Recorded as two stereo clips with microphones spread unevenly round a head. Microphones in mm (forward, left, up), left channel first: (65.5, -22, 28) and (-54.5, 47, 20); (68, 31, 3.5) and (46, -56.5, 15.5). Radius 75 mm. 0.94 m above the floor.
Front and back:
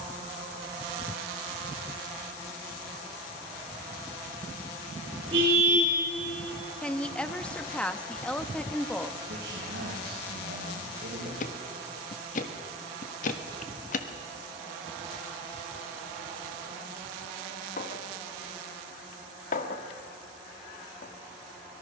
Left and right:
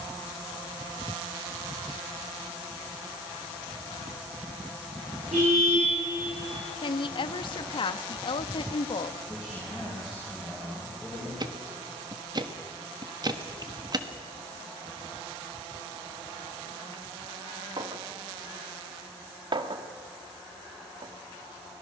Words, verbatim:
Can he ever surpass the elephant in bulk?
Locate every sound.
5.3 s a car horn: 155° right, 9.5 m
6.8 s a woman speaking: 55° left, 1.2 m
9.3 s a man speaking: 165° left, 5.5 m
11.4 s ticking: 60° right, 1.4 m
17.8 s a clink: 70° right, 1.3 m